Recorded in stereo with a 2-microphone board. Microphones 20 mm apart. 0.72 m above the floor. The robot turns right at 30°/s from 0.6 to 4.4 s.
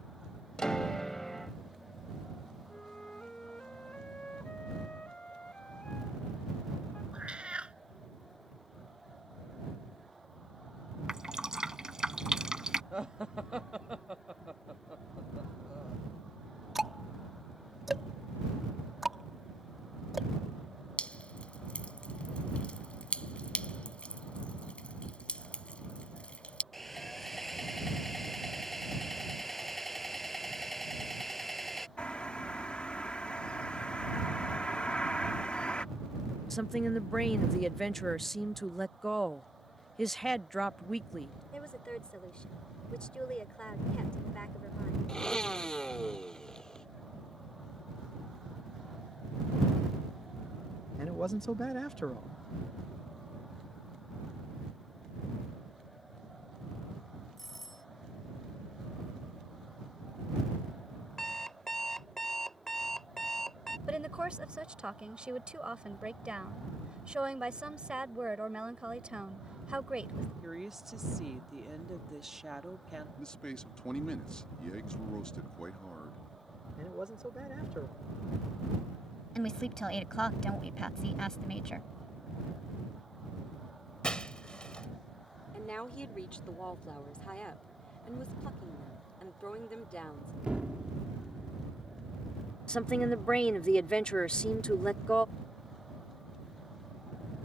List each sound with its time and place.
0.6 s a piano: 35° left (ahead or behind); by 1.5 s 5° left (ahead or behind)
2.7 s a flute: 40° left; by 7.0 s 90° left
7.1 s a cat meowing: 60° right (ahead or behind)
11.1 s dripping: 35° right (ahead or behind)
12.9 s laughter: 50° right (ahead or behind)
16.8 s ticking: 10° right (ahead or behind)
21.0 s dripping: 70° left (ahead or behind)
26.7 s sawing: 10° left (ahead or behind)
32.0 s a bird: 60° left (ahead or behind)
36.5 s a woman speaking: 10° left (ahead or behind)
41.5 s a woman speaking: 55° left (ahead or behind)
45.1 s a blender: 35° left (ahead or behind)
51.0 s a man speaking: 20° left (ahead or behind)
57.4 s a doorbell: 15° left (ahead or behind)
61.2 s an alarm clock: 25° left (ahead or behind)
63.9 s a woman speaking: 55° right (ahead or behind)
70.4 s a woman speaking: 20° right (ahead or behind)
73.2 s a man speaking: 40° left (ahead or behind)
76.8 s a man speaking: 45° right (ahead or behind)
79.3 s a woman speaking: 30° left (ahead or behind)
84.0 s breaking glass: 55° left (ahead or behind)
85.5 s a woman speaking: 65° left (ahead or behind)
90.4 s an explosion: 65° right (ahead or behind)
92.7 s a woman speaking: 55° left (ahead or behind)